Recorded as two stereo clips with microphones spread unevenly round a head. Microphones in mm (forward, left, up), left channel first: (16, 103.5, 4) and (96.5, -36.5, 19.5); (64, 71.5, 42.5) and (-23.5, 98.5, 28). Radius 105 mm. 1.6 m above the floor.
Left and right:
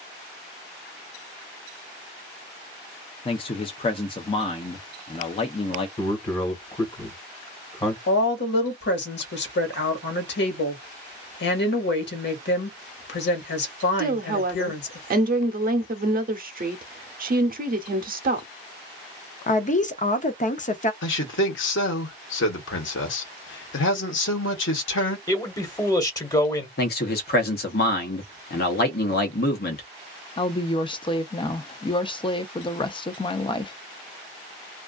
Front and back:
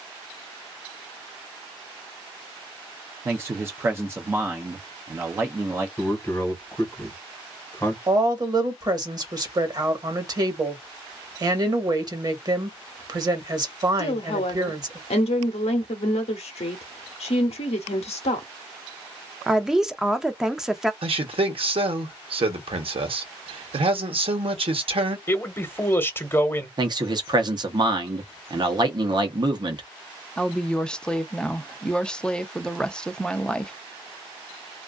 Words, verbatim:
Thanks to his presence of mind and a lightning-like... The work developed quickly. Con- All the little presents were spread out on a table, and in a way to make them present as fine Still, an however, appearance. Entering the length of another street, she entreated him to stop. Are these all the thanks of... I should think so, said the princess. It hasn't so much as turned. It would be foolish to go in. Thanks to his presence of mind and a lightning-like movement. I'll be your slave now, your slave for the rest of my life.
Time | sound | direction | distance
3.2 | a man speaking | 110° left | 0.5 m
6.0 | a man speaking | 50° left | 1.5 m
8.1 | a woman speaking | 120° left | 1.2 m
14.0 | a woman speaking | 25° right | 0.7 m
19.5 | a woman speaking | 75° left | 0.7 m
21.0 | a man speaking | 140° left | 1.0 m
25.3 | a man speaking | 50° left | 1.3 m
26.8 | a man speaking | 125° left | 0.8 m
30.4 | a woman speaking | 60° left | 0.6 m